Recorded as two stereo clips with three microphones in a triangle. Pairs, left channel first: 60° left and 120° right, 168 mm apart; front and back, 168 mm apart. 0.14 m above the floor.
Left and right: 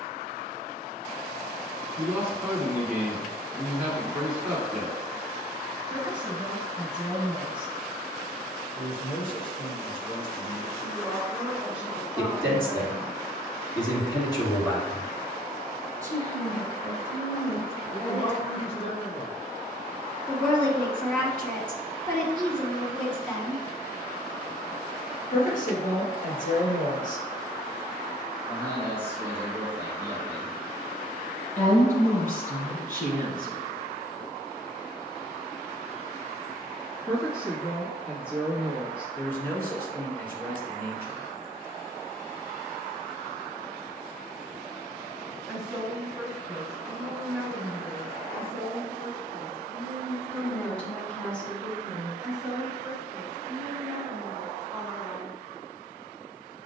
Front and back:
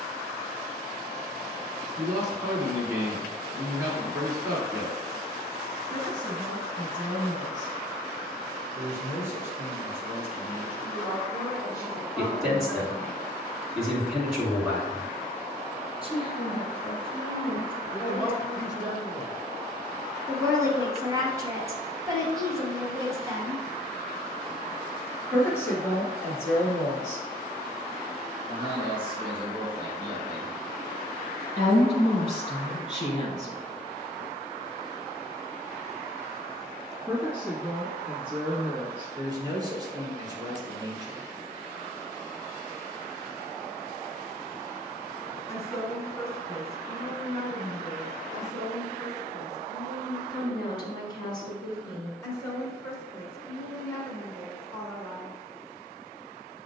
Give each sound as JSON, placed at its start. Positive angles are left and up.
{"t": 2.0, "sound": "a man speaking", "azimuth_deg": 165, "distance_m": 1.3}
{"t": 5.9, "sound": "a woman speaking", "azimuth_deg": -50, "distance_m": 1.7}
{"t": 8.8, "sound": "a man speaking", "azimuth_deg": 110, "distance_m": 1.8}
{"t": 10.8, "sound": "a woman speaking", "azimuth_deg": -45, "distance_m": 1.2}
{"t": 12.2, "sound": "a man speaking", "azimuth_deg": 95, "distance_m": 1.8}
{"t": 16.0, "sound": "a woman speaking", "azimuth_deg": -175, "distance_m": 1.5}
{"t": 17.9, "sound": "a man speaking", "azimuth_deg": 50, "distance_m": 1.4}
{"t": 20.3, "sound": "a woman speaking", "azimuth_deg": 135, "distance_m": 1.4}
{"t": 25.3, "sound": "a woman speaking", "azimuth_deg": 75, "distance_m": 1.8}
{"t": 28.5, "sound": "a man speaking", "azimuth_deg": 130, "distance_m": 1.5}
{"t": 31.6, "sound": "a woman speaking", "azimuth_deg": 55, "distance_m": 2.0}
{"t": 37.1, "sound": "a woman speaking", "azimuth_deg": 110, "distance_m": 1.1}
{"t": 39.1, "sound": "a man speaking", "azimuth_deg": 130, "distance_m": 1.4}
{"t": 45.5, "sound": "a woman speaking", "azimuth_deg": -40, "distance_m": 1.5}
{"t": 48.3, "sound": "a woman speaking", "azimuth_deg": 95, "distance_m": 1.8}
{"t": 50.3, "sound": "a woman speaking", "azimuth_deg": -15, "distance_m": 1.3}
{"t": 52.2, "sound": "a woman speaking", "azimuth_deg": -45, "distance_m": 1.2}